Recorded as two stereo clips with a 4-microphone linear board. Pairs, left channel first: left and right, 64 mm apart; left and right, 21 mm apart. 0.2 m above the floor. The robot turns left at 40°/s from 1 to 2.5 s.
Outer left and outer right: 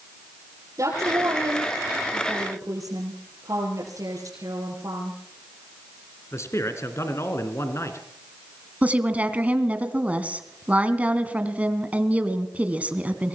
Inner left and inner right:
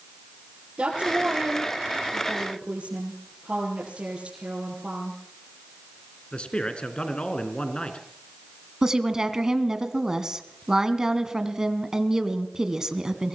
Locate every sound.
0.8 s a woman speaking: 55° right, 4.5 m; by 5.2 s 115° right, 4.5 m
6.3 s a man speaking: 50° left (ahead or behind), 2.5 m
8.8 s a woman speaking: 25° right (ahead or behind), 1.9 m